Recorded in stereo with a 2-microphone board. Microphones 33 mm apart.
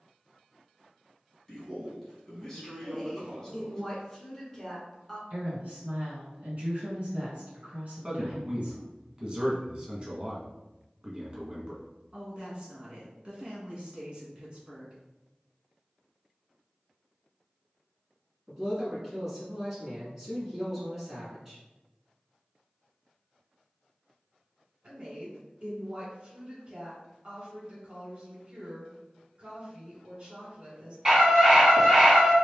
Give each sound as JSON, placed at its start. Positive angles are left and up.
{"t": 1.5, "sound": "a man speaking", "side_deg": 15, "distance_m": 1.7}
{"t": 2.8, "sound": "a woman speaking", "side_deg": 0, "distance_m": 1.5}
{"t": 5.3, "sound": "a woman speaking", "side_deg": -45, "distance_m": 1.9}
{"t": 8.0, "sound": "a man speaking", "side_deg": -30, "distance_m": 1.2}
{"t": 12.1, "sound": "a woman speaking", "side_deg": -30, "distance_m": 1.4}
{"t": 18.5, "sound": "a man speaking", "side_deg": -15, "distance_m": 1.8}
{"t": 24.8, "sound": "a woman speaking", "side_deg": -30, "distance_m": 1.9}
{"t": 31.1, "sound": "a scream", "side_deg": -15, "distance_m": 1.9}